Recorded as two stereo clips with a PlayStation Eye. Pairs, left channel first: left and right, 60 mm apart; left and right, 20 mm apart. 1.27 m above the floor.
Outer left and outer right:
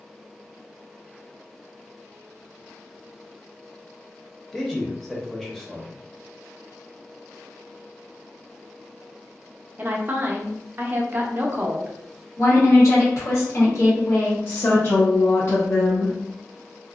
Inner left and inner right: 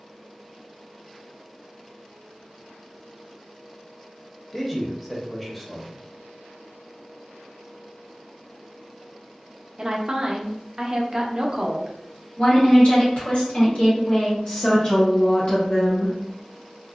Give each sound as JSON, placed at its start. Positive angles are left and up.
{"t": 4.5, "sound": "a man speaking", "side_deg": 5, "distance_m": 0.9}
{"t": 9.8, "sound": "a woman speaking", "side_deg": -35, "distance_m": 0.6}
{"t": 12.4, "sound": "a woman speaking", "side_deg": 60, "distance_m": 1.6}
{"t": 14.5, "sound": "a woman speaking", "side_deg": 45, "distance_m": 0.7}